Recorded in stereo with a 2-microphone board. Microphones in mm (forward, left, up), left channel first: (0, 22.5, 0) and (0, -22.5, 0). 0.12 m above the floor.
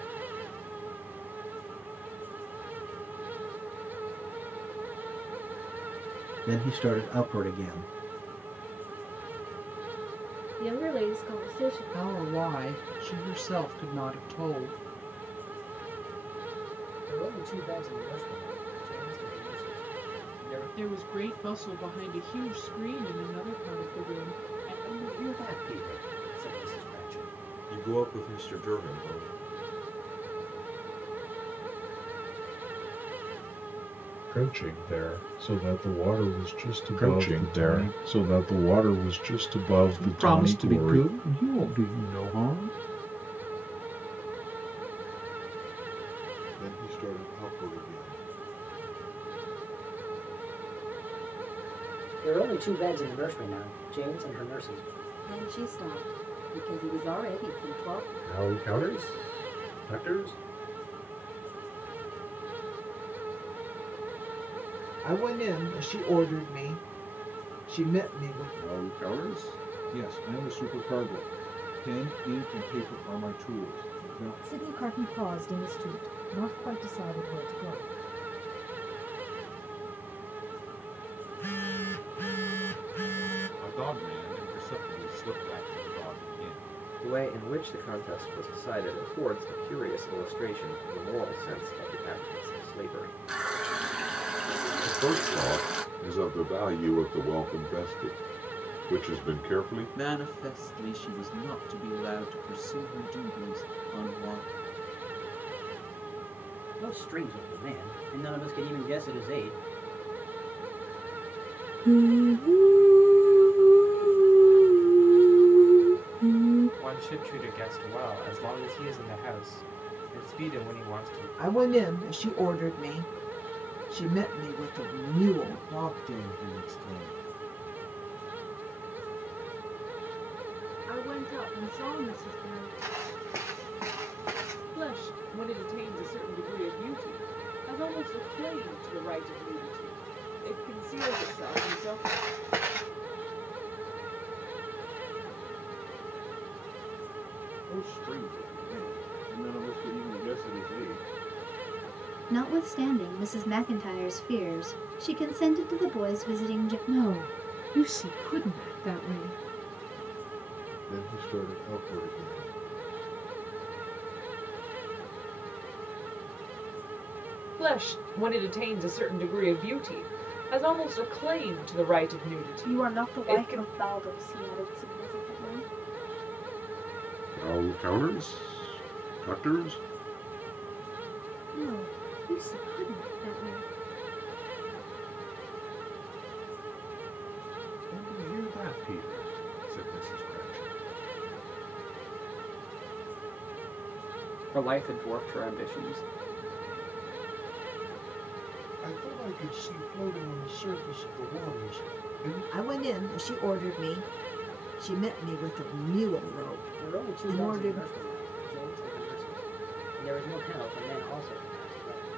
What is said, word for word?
Then he started upward again. The younger lady's conversation. How or why, she herself could not have told. There were only two beds in the restaurant. There, there was great bustle behind a huge screen in another part of the room. And, and you hear that, Peter, said Missus Cratchit. You go up with Mister Durham, Bo. Crouching there, so that the water was just above Crouching the there, tiny, so that the water was just above you the promise to be good, and he won't do you no harm. Then he started upward again. There are only two beds in the nursery now, Jane's and her nurse's. Then she stopped, because he was already some twelve. No counters? Doctors? I went in as she ordered me. She met me with... No counters? Yes, I am a supercargo. Pen, ink, and paper are my tools. Without... Sidney Carton paused in the street, not quite decided where to go. A dogman imperceptibly slipped back to the dog again. The way in which the contest was decided affords a curious illustration of the moral sense of the advocates of slavery. The first thought is of the value of the wealth invested, which has been carefully... Manifestly, she was not to be allowed to pursue her duties unwatched. Most strange looking man, and none of us could even guess at his age. One should treat a guest well as long as he is in the house, and feed him when he wants to. I went in as she ordered me. She met me with a mule. Doctor, he exclaimed. I went up and saw Missus Barrett. Flesh, when it attains a certain degree of beauty, has almost a claim to the right of nudity. It conceals itself in its own... Oh, strange looking man, and none of us could even guess at his age. Notwithstanding Missus McIntyre's fears, she consented to the boys visiting J- No, Lucy couldn't act that way. Then he started upward again. Flesh, when it attains a certain degree of beauty, has almost a claim to the right of nudity. You are not the wife can... of Baldos, he added significantly. No counters? Doctors? No, Lucy couldn't act that way. Oh, you hear that, Peter? Said Missus Cratchit. Her life had dwarfed her ambitions. I thought I could see floating on the surface of the waters. And I went in as she ordered me. She met me with a mule rope. There were only two beds in the nursery now, Jane's and her nurse's. And there was no kennel for men also to pass away.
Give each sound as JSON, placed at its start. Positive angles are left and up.
{"t": 6.5, "sound": "a man speaking", "side_deg": -30, "distance_m": 1.2}
{"t": 10.6, "sound": "a woman speaking", "side_deg": -15, "distance_m": 2.0}
{"t": 11.9, "sound": "a woman speaking", "side_deg": 5, "distance_m": 1.1}
{"t": 17.1, "sound": "a man speaking", "side_deg": 5, "distance_m": 2.5}
{"t": 20.8, "sound": "a woman speaking", "side_deg": -15, "distance_m": 1.8}
{"t": 24.8, "sound": "a man speaking", "side_deg": -45, "distance_m": 2.5}
{"t": 27.7, "sound": "a man speaking", "side_deg": 5, "distance_m": 1.3}
{"t": 34.3, "sound": "a man speaking", "side_deg": 15, "distance_m": 2.0}
{"t": 37.0, "sound": "a man speaking", "side_deg": -20, "distance_m": 1.1}
{"t": 40.0, "sound": "a man speaking", "side_deg": -10, "distance_m": 1.2}
{"t": 46.6, "sound": "a man speaking", "side_deg": -20, "distance_m": 1.4}
{"t": 52.2, "sound": "a man speaking", "side_deg": 30, "distance_m": 1.9}
{"t": 55.2, "sound": "a woman speaking", "side_deg": -20, "distance_m": 1.6}
{"t": 58.2, "sound": "a man speaking", "side_deg": 40, "distance_m": 2.0}
{"t": 65.0, "sound": "a woman speaking", "side_deg": -30, "distance_m": 1.8}
{"t": 68.6, "sound": "a man speaking", "side_deg": 0, "distance_m": 1.6}
{"t": 69.9, "sound": "a man speaking", "side_deg": -10, "distance_m": 1.7}
{"t": 74.4, "sound": "a woman speaking", "side_deg": -25, "distance_m": 1.4}
{"t": 81.3, "sound": "a phone buzzing", "side_deg": 50, "distance_m": 0.5}
{"t": 83.6, "sound": "a man speaking", "side_deg": 0, "distance_m": 1.2}
{"t": 87.0, "sound": "a man speaking", "side_deg": 30, "distance_m": 1.2}
{"t": 93.3, "sound": "a running tap", "side_deg": -15, "distance_m": 0.8}
{"t": 94.8, "sound": "a man speaking", "side_deg": -20, "distance_m": 1.5}
{"t": 100.0, "sound": "a woman speaking", "side_deg": 5, "distance_m": 1.3}
{"t": 106.8, "sound": "a man speaking", "side_deg": -40, "distance_m": 1.9}
{"t": 111.8, "sound": "singing", "side_deg": -55, "distance_m": 1.5}
{"t": 116.8, "sound": "a man speaking", "side_deg": 5, "distance_m": 2.5}
{"t": 121.4, "sound": "a woman speaking", "side_deg": -15, "distance_m": 1.6}
{"t": 125.7, "sound": "a man speaking", "side_deg": 5, "distance_m": 2.5}
{"t": 130.9, "sound": "a woman speaking", "side_deg": -15, "distance_m": 1.5}
{"t": 132.8, "sound": "footsteps", "side_deg": -75, "distance_m": 1.8}
{"t": 134.8, "sound": "a woman speaking", "side_deg": -50, "distance_m": 2.0}
{"t": 141.0, "sound": "footsteps", "side_deg": -85, "distance_m": 2.0}
{"t": 147.7, "sound": "a man speaking", "side_deg": -40, "distance_m": 2.0}
{"t": 152.3, "sound": "a woman speaking", "side_deg": -5, "distance_m": 1.1}
{"t": 156.9, "sound": "a woman speaking", "side_deg": 5, "distance_m": 1.6}
{"t": 160.9, "sound": "a man speaking", "side_deg": 30, "distance_m": 1.2}
{"t": 167.6, "sound": "a woman speaking", "side_deg": -35, "distance_m": 2.0}
{"t": 172.7, "sound": "a woman speaking", "side_deg": -20, "distance_m": 1.7}
{"t": 177.4, "sound": "a man speaking", "side_deg": 20, "distance_m": 1.0}
{"t": 181.5, "sound": "a woman speaking", "side_deg": 30, "distance_m": 1.3}
{"t": 187.9, "sound": "a man speaking", "side_deg": -35, "distance_m": 1.3}
{"t": 194.5, "sound": "a man speaking", "side_deg": 35, "distance_m": 1.4}
{"t": 198.8, "sound": "a man speaking", "side_deg": 5, "distance_m": 2.5}
{"t": 202.5, "sound": "a woman speaking", "side_deg": -5, "distance_m": 1.1}
{"t": 206.8, "sound": "a man speaking", "side_deg": 25, "distance_m": 1.2}